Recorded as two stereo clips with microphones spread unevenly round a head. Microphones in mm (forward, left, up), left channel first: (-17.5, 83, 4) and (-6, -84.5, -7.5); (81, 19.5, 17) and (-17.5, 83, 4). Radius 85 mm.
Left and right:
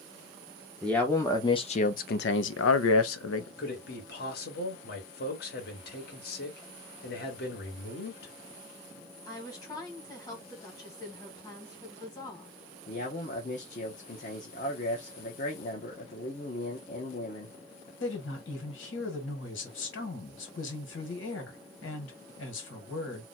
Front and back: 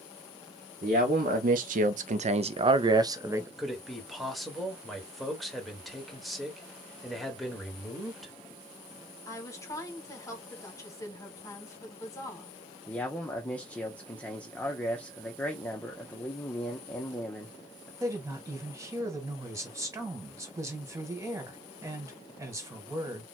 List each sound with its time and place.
0.8 s a man speaking: straight behind, 0.8 m; by 3.5 s 80° left, 0.9 m
3.6 s a man speaking: 55° left, 1.6 m
9.3 s a woman speaking: 25° left, 1.7 m
12.9 s a man speaking: 45° left, 0.9 m
18.0 s a woman speaking: 80° left, 1.9 m